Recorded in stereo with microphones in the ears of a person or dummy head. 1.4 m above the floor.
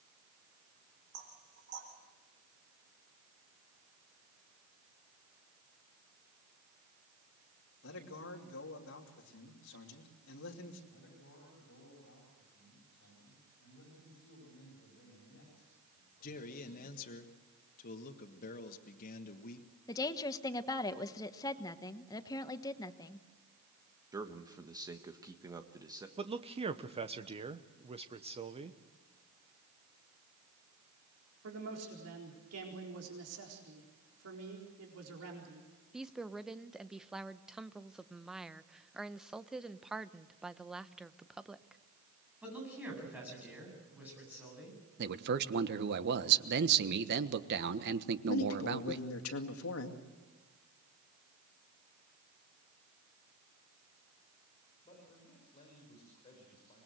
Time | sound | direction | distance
1.1 | knocking | 55° right (ahead or behind) | 3.5 m
7.8 | a man speaking | 70° left (ahead or behind) | 3 m
10.9 | a man speaking | 60° left (ahead or behind) | 7.5 m
16.2 | a man speaking | 50° left (ahead or behind) | 1.5 m
19.9 | a woman speaking | 20° left (ahead or behind) | 1.2 m
24.1 | a man speaking | 20° right (ahead or behind) | 1.4 m
26.2 | a man speaking | 25° right (ahead or behind) | 1.1 m
31.4 | a man speaking | 85° right | 4 m
35.9 | a woman speaking | 5° right (ahead or behind) | 0.6 m
42.4 | a man speaking | 5° right (ahead or behind) | 9 m
45.0 | a man speaking | 60° right (ahead or behind) | 1.3 m
48.3 | a man speaking | 80° left | 2 m
54.9 | a man speaking | 35° left (ahead or behind) | 6 m